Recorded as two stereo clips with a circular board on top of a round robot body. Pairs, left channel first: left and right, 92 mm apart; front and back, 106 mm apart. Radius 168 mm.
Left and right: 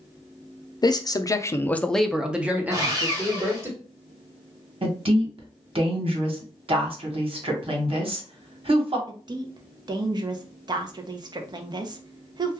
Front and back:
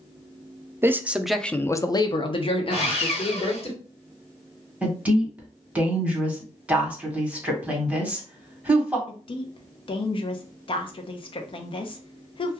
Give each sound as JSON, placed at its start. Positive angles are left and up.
{"t": 0.8, "sound": "a man speaking", "azimuth_deg": 115, "distance_m": 0.7}
{"t": 2.7, "sound": "sawing", "azimuth_deg": -35, "distance_m": 1.0}
{"t": 4.8, "sound": "a woman speaking", "azimuth_deg": -100, "distance_m": 1.3}
{"t": 9.1, "sound": "a woman speaking", "azimuth_deg": -40, "distance_m": 0.6}